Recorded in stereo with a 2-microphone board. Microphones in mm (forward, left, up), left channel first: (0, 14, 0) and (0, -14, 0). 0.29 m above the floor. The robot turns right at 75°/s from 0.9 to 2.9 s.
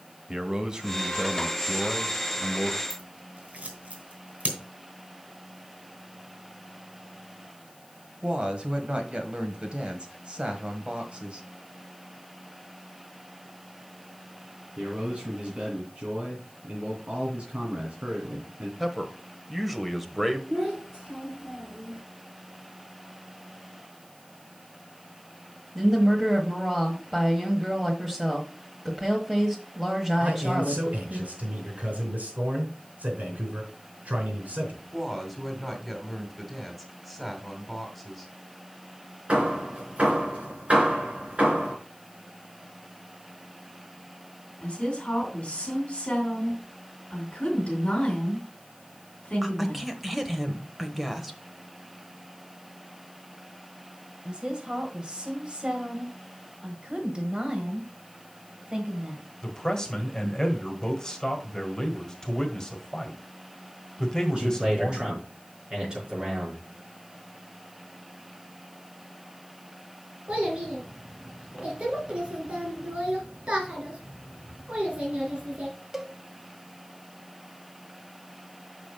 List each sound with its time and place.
0.3 s a man speaking: 25° right (ahead or behind), 1.2 m; by 2.8 s 30° left (ahead or behind), 1.2 m
2.9 s scissors: 60° right (ahead or behind), 2.5 m
8.2 s a woman speaking: 40° right (ahead or behind), 1.6 m
14.8 s a man speaking: 45° right (ahead or behind), 2 m
18.8 s a man speaking: 5° right (ahead or behind), 0.9 m
20.5 s a child speaking: 20° right (ahead or behind), 3 m
25.8 s a woman speaking: 5° right (ahead or behind), 1.2 m
30.2 s a man speaking: 65° right (ahead or behind), 3.5 m
34.9 s a woman speaking: 5° right (ahead or behind), 2 m
39.3 s hammering: 45° right (ahead or behind), 3.5 m
44.6 s a woman speaking: 40° left (ahead or behind), 3 m
49.4 s a woman speaking: 5° right (ahead or behind), 1.0 m
54.2 s a woman speaking: 35° right (ahead or behind), 1.8 m
59.4 s a man speaking: 20° left (ahead or behind), 1.7 m
64.3 s a man speaking: 30° right (ahead or behind), 4.5 m
70.3 s a child speaking: 40° right (ahead or behind), 2 m
75.9 s a cowbell: 10° right (ahead or behind), 0.6 m